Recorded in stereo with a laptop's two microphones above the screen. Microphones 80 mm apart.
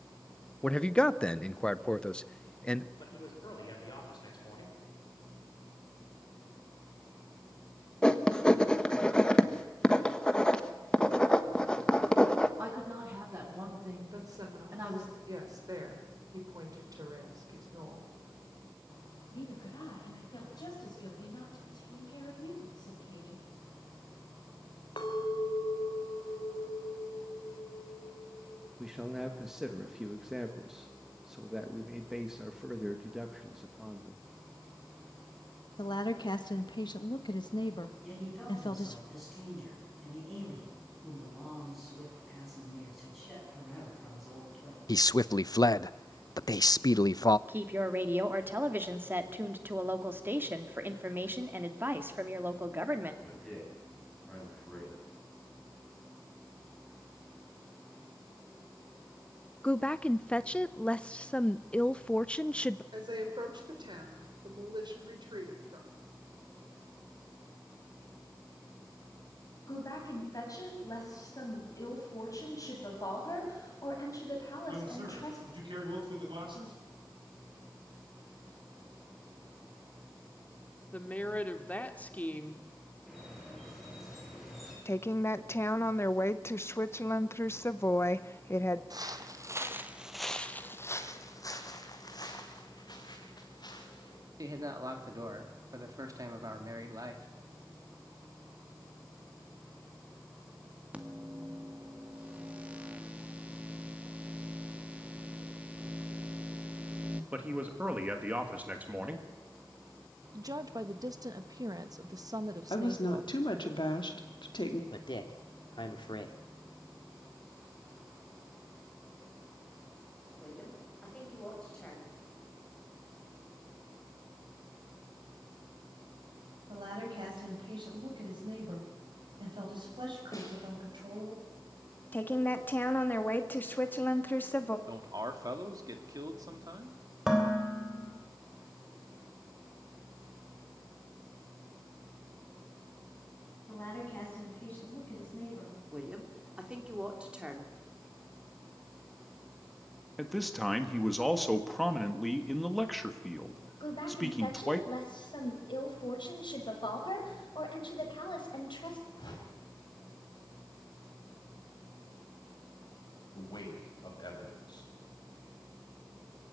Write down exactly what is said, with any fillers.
What have you got then? Inquired Porthos. And but he was early at the office next morning. I could not have that one thing. That's uh, and I was yes, there. He pointed to Therese. He's no. Neither could I. I felt just as guilty not to take care of you, said Katie. We shall now consider a few examples, so that we may base our further deductions upon them. The latter cast an impatient look at his neighbor and felt his a stranger and the alien whom the long, swift passing years had shut forever from his old place. He swiftly fled, but they speedily fought. Keep your radio or television set tuned to a local station for information and advice from your local government. Okay, I'm afraid. Go back and fetch it, lest some ill fortune should... As they approached the town, the militia retreated from it. Go back and fetch it, lest some ill fortune should befall her, or enter the palace and trespass. Did you carry both through the glasses? The merit of that scheme... Taking that town on their way to Switzerland through Savoy, it had... She had not locked the door for the first time of our married life. But he was early at the office next morning. Judged by the distant appearance of the summit of... I was not too much abashed to take... But Dick, I'm afraid. William, I think you ought to turn. The latter cast an impatient look at his neighbor and felt his flesh creep with uncontrollable. Taking that town on their way to Switzerland through Savoy. Don't our fellows get killed sometime? The latter cast an impatient look at his neighbor. William, I think you ought to turn. At this time, he was also prominently in the lecture field, speaking twice. Lest some ill fortune should befall her, or enter the palace and trust. The weight of evidence.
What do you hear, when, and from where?
0.6 s a man speaking: 10° left (ahead or behind), 0.7 m
3.0 s a man speaking: 60° left (ahead or behind), 5 m
8.0 s writing: 10° left (ahead or behind), 1.5 m
12.6 s a woman speaking: 40° right (ahead or behind), 6.5 m
14.1 s a woman speaking: 50° right (ahead or behind), 4 m
19.3 s a woman speaking: 65° left (ahead or behind), 5.5 m
25.0 s a clink: 85° left, 3.5 m
28.8 s a man speaking: 5° right (ahead or behind), 1.2 m
35.8 s a woman speaking: 65° left (ahead or behind), 1.8 m
38.0 s a man speaking: centre (ahead or behind), 9 m
44.9 s a man speaking: 50° left (ahead or behind), 0.6 m
47.5 s a woman speaking: 30° right (ahead or behind), 2.5 m
53.2 s a man speaking: 5° left (ahead or behind), 10 m
59.6 s a woman speaking: 15° left (ahead or behind), 0.5 m
62.9 s a woman speaking: 70° right (ahead or behind), 4 m
69.7 s a woman speaking: 45° left (ahead or behind), 7.5 m
74.7 s a man speaking: 80° right, 9 m
80.9 s a woman speaking: 20° left (ahead or behind), 2 m
83.1 s a squeak: centre (ahead or behind), 6.5 m
84.8 s a woman speaking: 35° left (ahead or behind), 0.8 m
88.9 s footsteps: 55° right (ahead or behind), 1.8 m; by 94.3 s 65° left (ahead or behind), 5 m
94.4 s a man speaking: 50° right (ahead or behind), 2.5 m
100.9 s a microwave: 20° right (ahead or behind), 1.8 m
107.3 s a man speaking: 20° right (ahead or behind), 1.6 m
110.3 s a woman speaking: 50° right (ahead or behind), 1.1 m
112.7 s a woman speaking: 80° left, 2.5 m
114.9 s a man speaking: 75° left (ahead or behind), 2 m
120.4 s a woman speaking: 15° left (ahead or behind), 7 m
126.7 s a woman speaking: 75° right (ahead or behind), 7.5 m
130.3 s a snare drum: 45° left (ahead or behind), 5.5 m
132.1 s a woman speaking: 25° left (ahead or behind), 1.4 m
134.9 s a man speaking: 50° right (ahead or behind), 1.8 m
137.3 s dishes clattering: 5° right (ahead or behind), 3.5 m
143.7 s a woman speaking: 20° left (ahead or behind), 9.5 m
145.9 s a woman speaking: 15° right (ahead or behind), 2.5 m
150.2 s a man speaking: centre (ahead or behind), 1.3 m
153.8 s a woman speaking: 85° left, 5.5 m
159.2 s a whoosh: 65° left (ahead or behind), 5.5 m
163.3 s a man speaking: 65° left (ahead or behind), 5.5 m